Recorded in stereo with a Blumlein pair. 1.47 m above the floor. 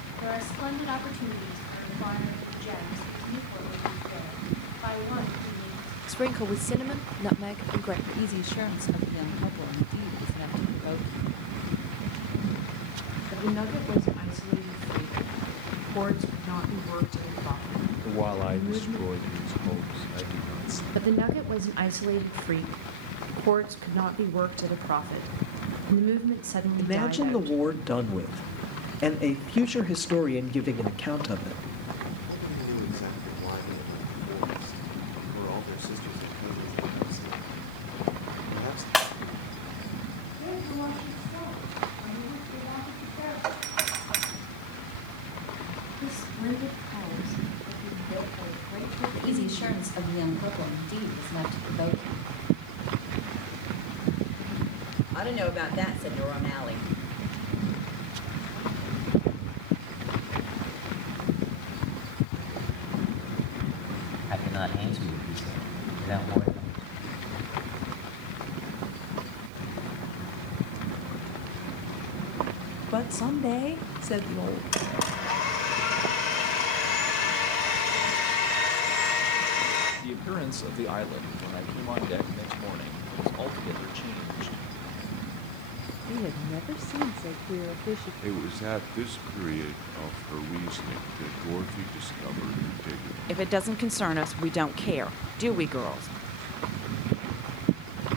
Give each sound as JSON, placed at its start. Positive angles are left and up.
{"t": 0.2, "sound": "a woman speaking", "azimuth_deg": 60, "distance_m": 8.0}
{"t": 6.1, "sound": "a woman speaking", "azimuth_deg": 10, "distance_m": 0.7}
{"t": 8.1, "sound": "a woman speaking", "azimuth_deg": 55, "distance_m": 1.0}
{"t": 13.3, "sound": "a woman speaking", "azimuth_deg": 40, "distance_m": 6.0}
{"t": 18.0, "sound": "a man speaking", "azimuth_deg": 30, "distance_m": 1.6}
{"t": 20.9, "sound": "a woman speaking", "azimuth_deg": -65, "distance_m": 1.2}
{"t": 26.8, "sound": "a man speaking", "azimuth_deg": 20, "distance_m": 2.0}
{"t": 32.3, "sound": "a man speaking", "azimuth_deg": 65, "distance_m": 2.0}
{"t": 38.9, "sound": "breaking glass", "azimuth_deg": 10, "distance_m": 4.0}
{"t": 40.4, "sound": "a woman speaking", "azimuth_deg": 65, "distance_m": 9.0}
{"t": 43.4, "sound": "a doorbell", "azimuth_deg": -35, "distance_m": 2.5}
{"t": 46.0, "sound": "a woman speaking", "azimuth_deg": 45, "distance_m": 9.5}
{"t": 49.1, "sound": "a woman speaking", "azimuth_deg": 55, "distance_m": 4.0}
{"t": 55.1, "sound": "a woman speaking", "azimuth_deg": 35, "distance_m": 5.5}
{"t": 64.3, "sound": "a man speaking", "azimuth_deg": 20, "distance_m": 5.0}
{"t": 72.9, "sound": "a woman speaking", "azimuth_deg": 40, "distance_m": 2.0}
{"t": 74.7, "sound": "a blender", "azimuth_deg": 55, "distance_m": 7.5}
{"t": 80.0, "sound": "a man speaking", "azimuth_deg": 40, "distance_m": 1.7}
{"t": 86.0, "sound": "a woman speaking", "azimuth_deg": 30, "distance_m": 0.8}
{"t": 88.2, "sound": "a man speaking", "azimuth_deg": -25, "distance_m": 1.2}
{"t": 93.3, "sound": "a woman speaking", "azimuth_deg": 5, "distance_m": 0.8}